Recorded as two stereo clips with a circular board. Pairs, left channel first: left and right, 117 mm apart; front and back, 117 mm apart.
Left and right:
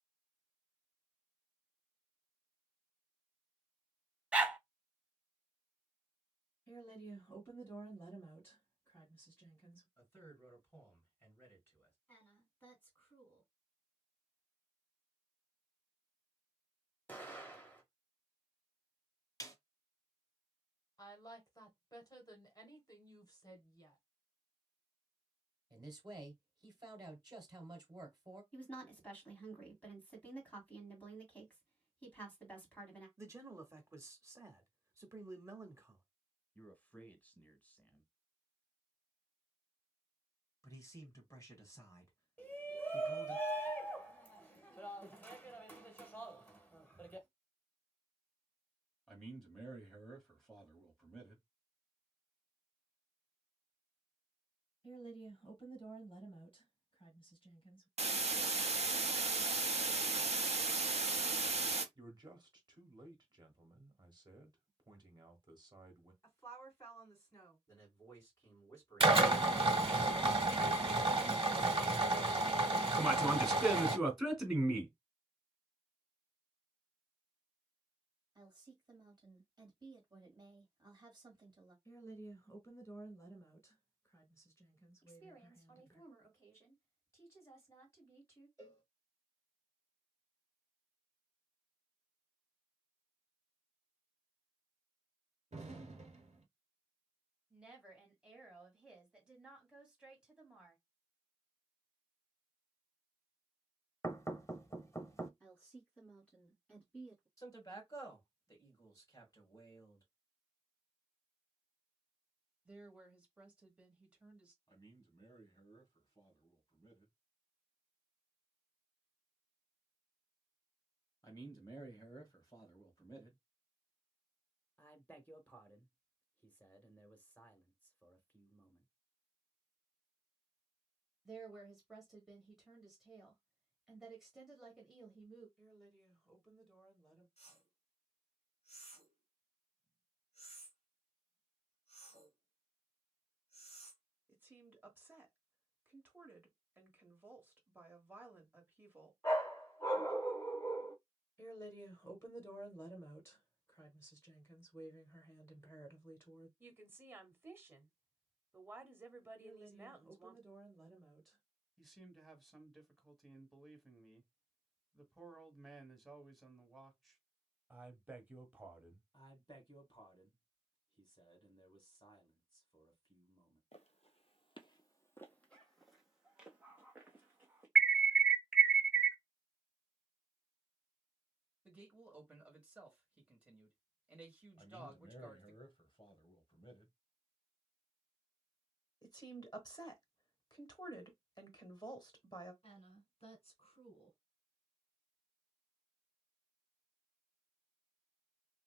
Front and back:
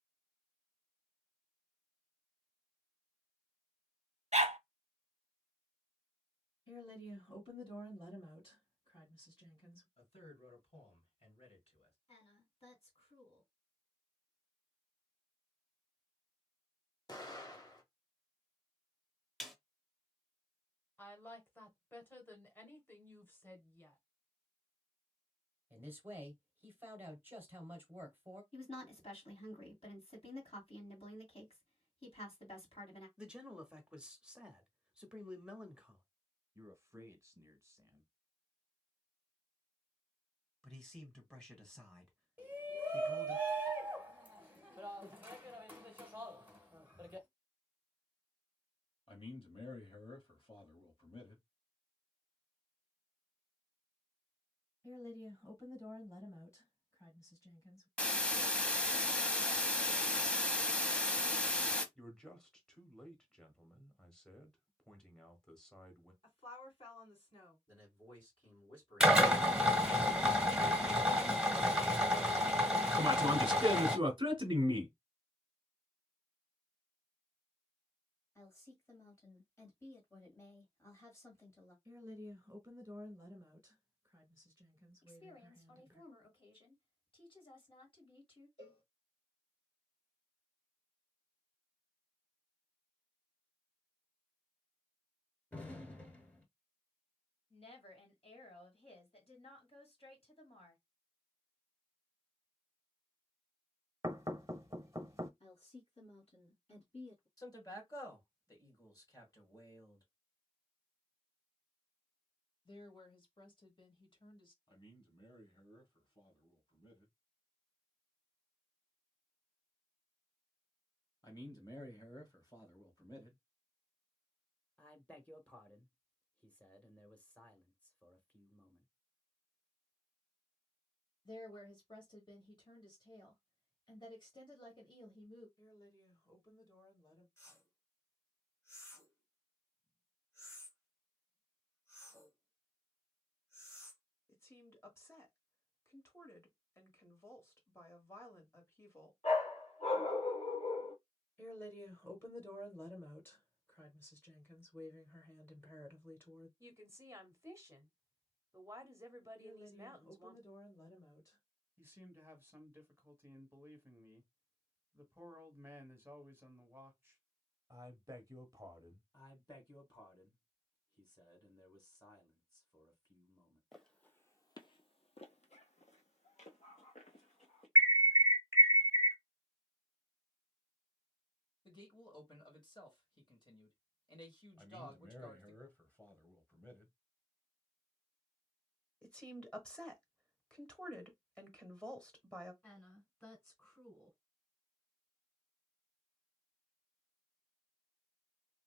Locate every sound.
4.3 s a dog barking: 170° right, 0.6 m
6.7 s a woman speaking: 25° left, 1.9 m
10.0 s a man speaking: 20° left, 2.5 m
12.1 s a woman speaking: 20° left, 3 m
17.1 s an explosion: 25° left, 0.9 m
19.4 s a snare drum: 90° left, 0.7 m
21.0 s a woman speaking: 65° left, 1.2 m
25.7 s a man speaking: 115° right, 1.2 m
28.5 s a woman speaking: 15° left, 2 m
33.2 s a man speaking: 110° right, 0.9 m
36.5 s a man speaking: 150° left, 0.9 m
40.6 s a man speaking: 80° left, 1.6 m
42.4 s a shout: 140° left, 0.9 m
49.1 s a man speaking: 5° left, 1.7 m
54.8 s a woman speaking: 60° left, 2.5 m
58.0 s a hiss: 80° right, 0.6 m
62.0 s a man speaking: 80° right, 1.2 m
66.2 s a woman speaking: 25° left, 2.5 m
67.7 s a man speaking: 25° left, 2.5 m
69.0 s a drill: 100° right, 1.2 m
73.0 s a man speaking: 165° right, 1.1 m
78.3 s a woman speaking: 60° right, 1.8 m
81.8 s a woman speaking: 130° left, 1.1 m
85.0 s a woman speaking: 30° left, 2.5 m
88.6 s a cowbell: 30° left, 2 m
95.5 s an explosion: 75° right, 1.0 m
97.5 s a woman speaking: 10° right, 2 m
104.0 s knocking: 135° left, 0.6 m
105.4 s a woman speaking: 15° left, 1.8 m
107.4 s a man speaking: 45° left, 2 m
112.7 s a woman speaking: 15° right, 1.2 m
114.7 s a man speaking: 35° left, 1.7 m
121.2 s a man speaking: 45° left, 1.7 m
124.8 s a man speaking: 50° left, 0.9 m
131.2 s a woman speaking: 5° right, 1.2 m
135.6 s a woman speaking: 5° left, 1.5 m
137.4 s a whoosh: 65° left, 1.4 m
144.3 s a woman speaking: 35° right, 1.2 m
149.2 s a dog barking: 25° left, 1.4 m
151.4 s a woman speaking: 50° left, 1.3 m
156.6 s a woman speaking: 140° right, 1.0 m
159.4 s a woman speaking: 5° left, 1.1 m
161.8 s a man speaking: straight behind, 1.1 m
167.7 s a man speaking: 155° right, 1.0 m
169.1 s a man speaking: 50° left, 1.9 m
173.7 s footsteps: 90° left, 0.7 m; by 177.7 s 20° right, 1.7 m
177.8 s an alarm: 165° right, 0.8 m
181.7 s a man speaking: 15° right, 1.4 m
184.6 s a man speaking: 70° left, 1.2 m
189.0 s a woman speaking: 75° left, 1.0 m
192.6 s a woman speaking: 65° left, 2 m